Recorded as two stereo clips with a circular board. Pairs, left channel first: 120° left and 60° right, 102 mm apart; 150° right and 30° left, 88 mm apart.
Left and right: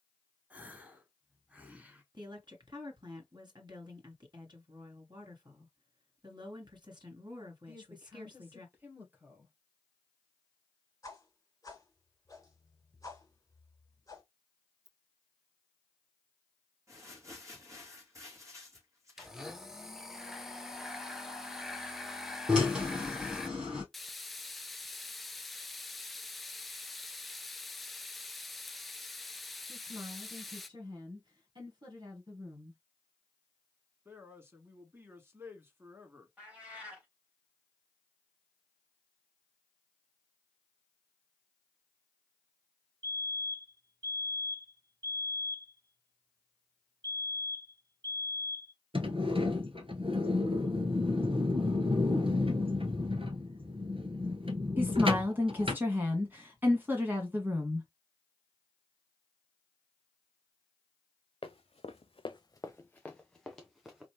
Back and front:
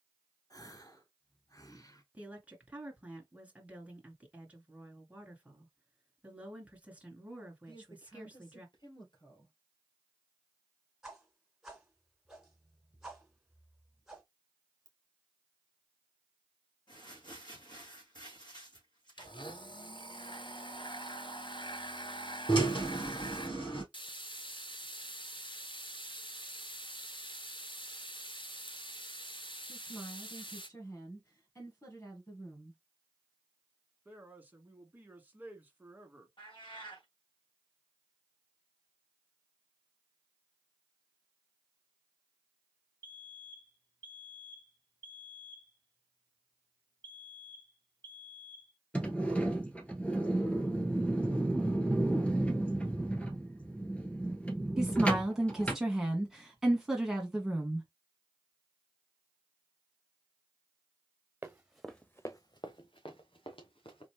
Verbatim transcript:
The electric power plant was a building at the edge of Royal Waterfall, the low and persistent roar of which was scarcely drowned. Pimlico. She smiled and kissed her hand and fluttered out of the room. Spare us, and we will be your slaves forever. He smiled and kissed her hand and fluttered out of the room.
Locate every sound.
0.5 s a gasp: 130° right, 1.3 m
2.1 s a woman speaking: 40° right, 1.9 m
7.7 s a woman speaking: 130° right, 2.5 m
11.0 s a whoosh: 110° left, 1.9 m
14.8 s a ringtone: 105° right, 1.7 m
16.9 s crumpling: 120° right, 3 m
19.2 s a blender: 145° right, 0.8 m
22.5 s a drill: 140° right, 2.5 m
23.9 s frying: 150° right, 0.6 m
29.7 s a woman speaking: 95° right, 3 m
34.0 s a man speaking: 20° right, 1.4 m
36.4 s a cat meowing: 135° right, 3 m
43.0 s a fire alarm: 95° right, 3.5 m
48.9 s a sliding door: 75° right, 1.1 m
54.8 s a woman speaking: 45° right, 1.4 m
61.4 s running footsteps: 100° left, 1.2 m; by 64.1 s 145° right, 2.5 m